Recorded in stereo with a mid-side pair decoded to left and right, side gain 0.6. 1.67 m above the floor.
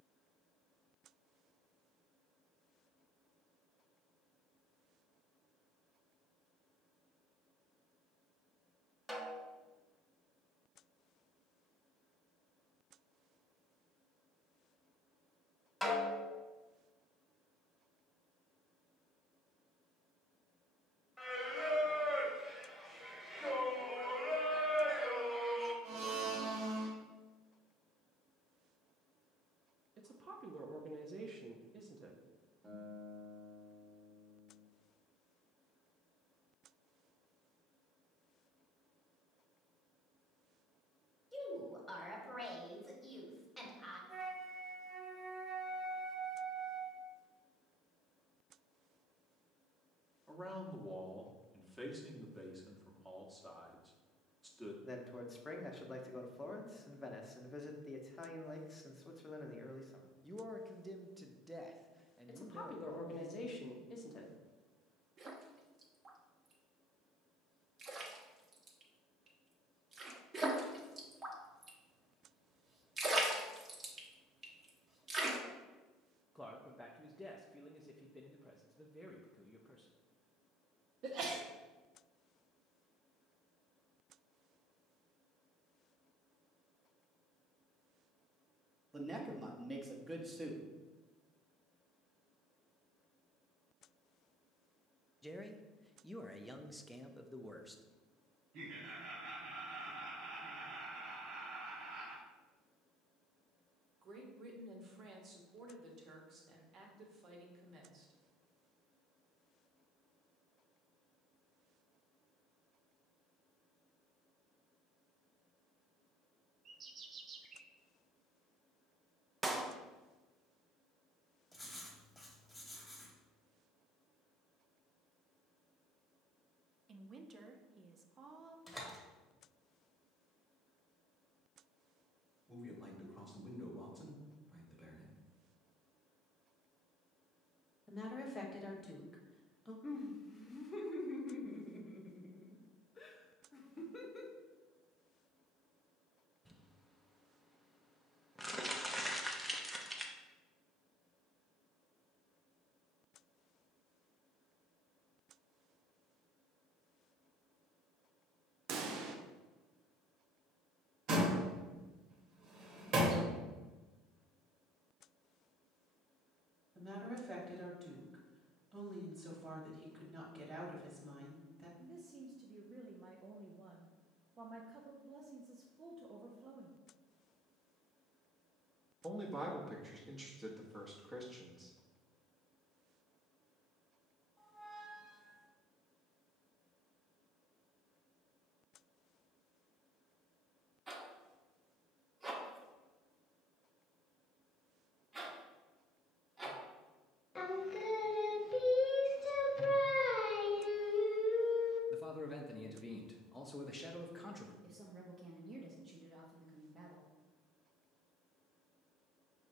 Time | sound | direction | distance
9.1 | a snare drum | 10° right | 0.8 m
15.8 | a snare drum | 5° left | 1.5 m
21.2 | singing | straight ahead | 1.5 m
25.8 | a blender | 70° right | 1.2 m
30.0 | a woman speaking | 40° right | 0.5 m
32.6 | a guitar | 15° right | 1.2 m
41.3 | a woman speaking | 5° left | 1.5 m
44.1 | a flute | 30° right | 0.5 m
50.3 | a man speaking | 5° right | 1.0 m
54.8 | a man speaking | 20° left | 0.8 m
60.2 | a man speaking | 5° right | 0.6 m
62.3 | a woman speaking | 45° left | 0.8 m
65.2 | a splash | 40° right | 0.9 m
70.3 | a splash | 30° right | 1.0 m
76.3 | a man speaking | 5° left | 0.5 m
81.0 | a sneeze | 55° right | 0.9 m
88.9 | a man speaking | 20° right | 0.9 m
95.2 | a man speaking | straight ahead | 0.5 m
98.5 | laughter | 70° right | 1.5 m
104.0 | a woman speaking | 50° right | 1.1 m
116.7 | a bird | 40° right | 0.6 m
119.4 | a clap | 20° right | 0.6 m
121.5 | writing | 10° left | 1.3 m
126.9 | a woman speaking | 35° right | 0.5 m
128.7 | a door slam | straight ahead | 1.5 m
132.5 | a man speaking | 5° left | 1.4 m
137.9 | a woman speaking | 15° left | 1.2 m
139.8 | laughter | 25° left | 1.0 m
146.4 | crumpling | 5° right | 0.6 m
158.7 | a pop | 65° right | 0.5 m
161.1 | a door slam | 65° right | 1.3 m
166.8 | a woman speaking | 35° right | 1.3 m
171.8 | a woman speaking | 35° right | 0.6 m
179.0 | a man speaking | 10° right | 0.9 m
184.4 | a squeak | 5° right | 1.6 m
190.9 | a zipper | 20° right | 1.1 m
197.3 | singing | 25° left | 0.7 m
201.9 | a man speaking | 10° left | 0.6 m
204.6 | a woman speaking | 25° right | 0.7 m